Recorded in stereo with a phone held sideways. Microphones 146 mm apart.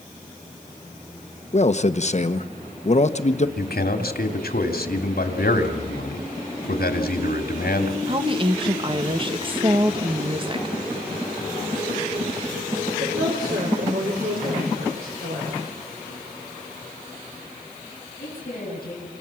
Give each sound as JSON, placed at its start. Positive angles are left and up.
{"t": 1.5, "sound": "a man speaking", "side_deg": 50, "distance_m": 1.1}
{"t": 3.6, "sound": "a man speaking", "side_deg": 85, "distance_m": 2.5}
{"t": 8.1, "sound": "a woman speaking", "side_deg": -35, "distance_m": 1.5}
{"t": 13.0, "sound": "a woman speaking", "side_deg": -75, "distance_m": 4.5}
{"t": 18.2, "sound": "a woman speaking", "side_deg": 70, "distance_m": 6.5}